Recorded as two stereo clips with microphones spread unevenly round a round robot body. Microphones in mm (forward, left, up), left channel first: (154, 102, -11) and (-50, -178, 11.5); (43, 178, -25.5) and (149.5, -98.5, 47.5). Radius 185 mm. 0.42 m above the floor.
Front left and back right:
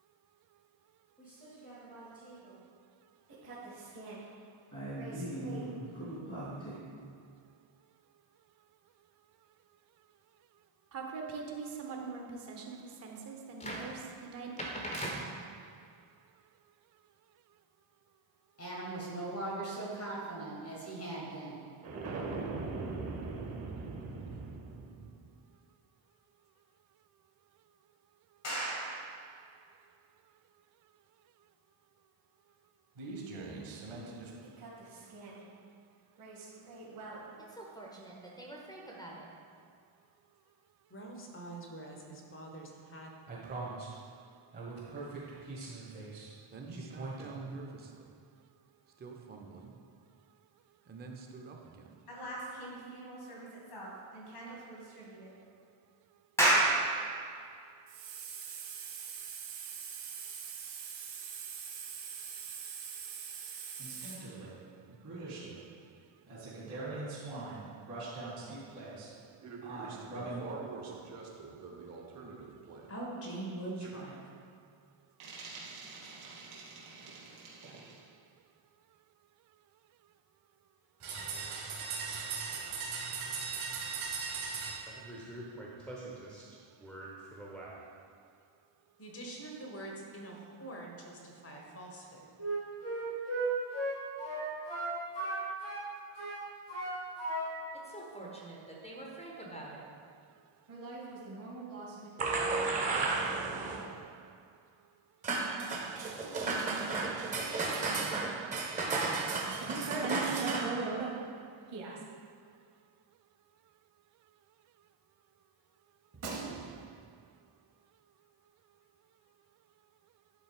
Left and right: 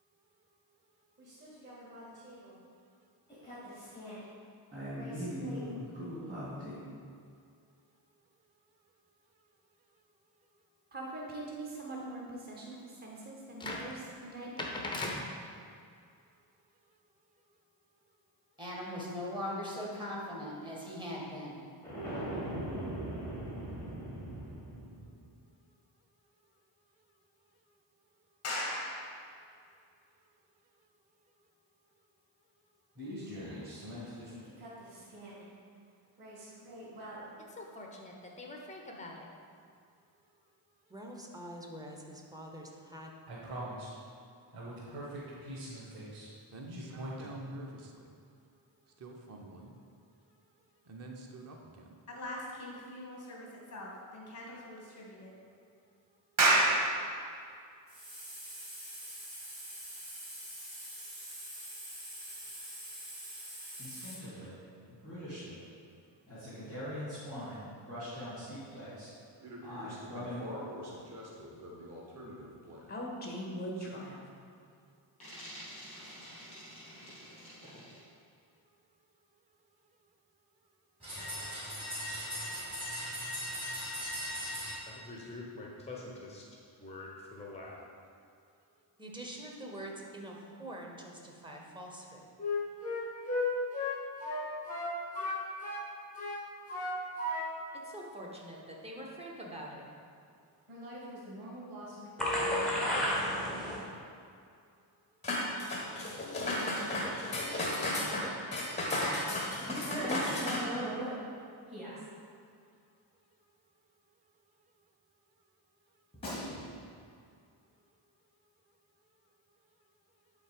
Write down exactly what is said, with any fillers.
We stood together by the table. It cut the skin. I am bleeding through parting. Harker appeared to be somewhat more in possession of his senses than the others, and I... Adam was no longer so confident as he had been. These journeys cemented his... He cut the skin. Raised great well. It's so fortunate that they were frank about it. Ralph's eyes were as his father's had. I promised, and with perfect peace in the face. Then she sat down nervously, still fumbling, and then stood up again. At last came the funeral service itself, and candles were distributed. Instinctively, brutishly, as a Gadarian swine rushed down steep place, eyes rubbing more or suggested than the alternative plan. How Jane would try. Reserved my pleasantest word for the lad. The addition of the words in a horn justify a falsehood. It's so fortunate that they were frank about it. Her life was the normal blossoming. He asked.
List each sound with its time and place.
1.2 s a woman speaking: 10° right, 2 m
3.3 s a woman speaking: 175° left, 1.6 m
4.7 s a man speaking: straight ahead, 3.5 m
10.9 s a woman speaking: 135° right, 1.0 m
13.6 s a cupboard door: 95° left, 0.8 m
18.6 s a woman speaking: 15° left, 2.5 m
21.8 s an explosion: 175° right, 1.4 m
28.4 s a clap: 95° left, 2 m
33.0 s a man speaking: 140° right, 2 m
34.4 s a woman speaking: 105° right, 3 m
37.4 s a woman speaking: 120° left, 0.9 m
40.9 s a woman speaking: 20° left, 1.1 m
43.3 s a man speaking: 65° right, 1.9 m
46.5 s a man speaking: 80° right, 0.8 m
52.1 s a woman speaking: 85° left, 2.5 m
56.4 s a clap: 30° right, 2 m
57.9 s a hiss: 150° right, 3 m
63.8 s a man speaking: 170° right, 3 m
69.4 s a man speaking: 105° right, 1.5 m
72.9 s a woman speaking: 85° left, 1.7 m
75.2 s frying: 175° right, 3 m
81.0 s a bird: 150° right, 3 m
84.9 s a man speaking: 135° left, 0.9 m
89.0 s a woman speaking: 15° left, 1.6 m
92.4 s a flute: 45° left, 3.5 m
97.7 s a woman speaking: 10° left, 1.4 m
100.7 s a woman speaking: 90° right, 2.5 m
102.2 s a splash: 175° left, 1.1 m
105.2 s dishes clattering: 165° left, 0.9 m
109.6 s a woman speaking: 145° right, 2 m
116.1 s a gunshot: straight behind, 1.2 m